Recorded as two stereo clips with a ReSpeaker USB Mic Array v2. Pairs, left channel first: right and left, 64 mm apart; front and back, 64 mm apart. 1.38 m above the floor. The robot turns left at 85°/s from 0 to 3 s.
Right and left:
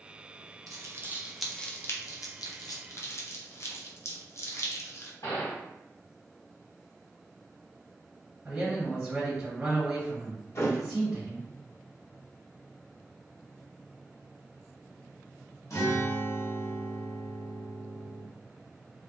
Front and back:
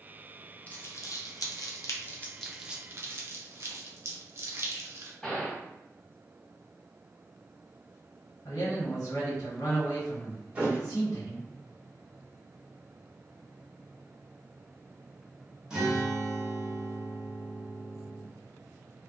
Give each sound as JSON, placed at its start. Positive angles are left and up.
{"t": 0.7, "sound": "crumpling", "azimuth_deg": 65, "distance_m": 0.7}
{"t": 5.2, "sound": "a gunshot", "azimuth_deg": -80, "distance_m": 1.9}
{"t": 8.4, "sound": "a man speaking", "azimuth_deg": 10, "distance_m": 1.5}
{"t": 10.6, "sound": "a thud", "azimuth_deg": -115, "distance_m": 1.1}
{"t": 15.7, "sound": "a guitar", "azimuth_deg": -105, "distance_m": 1.2}